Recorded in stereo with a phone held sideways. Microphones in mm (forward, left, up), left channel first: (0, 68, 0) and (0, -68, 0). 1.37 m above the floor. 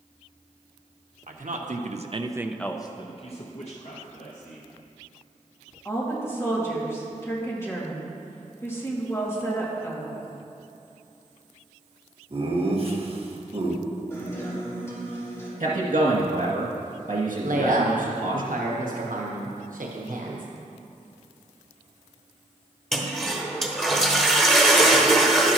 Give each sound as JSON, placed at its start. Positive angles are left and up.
{"t": 1.3, "sound": "a man speaking", "side_deg": -75, "distance_m": 1.3}
{"t": 5.8, "sound": "a woman speaking", "side_deg": 20, "distance_m": 2.0}
{"t": 12.3, "sound": "laughter", "side_deg": -45, "distance_m": 1.5}
{"t": 14.1, "sound": "a guitar", "side_deg": 20, "distance_m": 2.0}
{"t": 15.6, "sound": "a man speaking", "side_deg": -85, "distance_m": 2.5}
{"t": 17.4, "sound": "a woman speaking", "side_deg": -85, "distance_m": 1.1}
{"t": 22.9, "sound": "a toilet flushing", "side_deg": 5, "distance_m": 1.1}